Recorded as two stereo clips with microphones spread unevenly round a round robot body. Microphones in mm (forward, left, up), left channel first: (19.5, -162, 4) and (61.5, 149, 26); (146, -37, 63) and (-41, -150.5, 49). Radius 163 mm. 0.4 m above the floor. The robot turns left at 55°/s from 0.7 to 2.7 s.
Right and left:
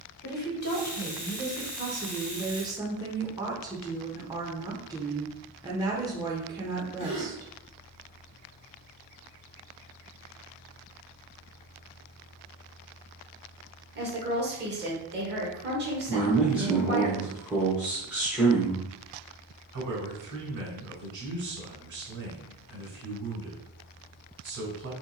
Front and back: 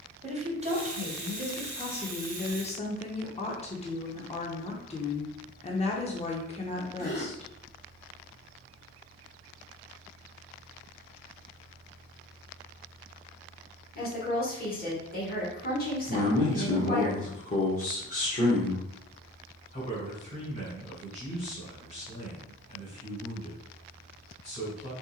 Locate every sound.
0.2 s a woman speaking: 125° right, 1.4 m; by 1.7 s 175° right, 1.4 m
1.8 s a woman speaking: 65° left, 0.8 m; by 7.5 s 10° left, 0.8 m
7.0 s a gasp: 25° left, 1.6 m
13.9 s a woman speaking: 40° left, 1.8 m
16.1 s a man speaking: 5° right, 1.1 m
19.7 s a man speaking: 90° left, 1.6 m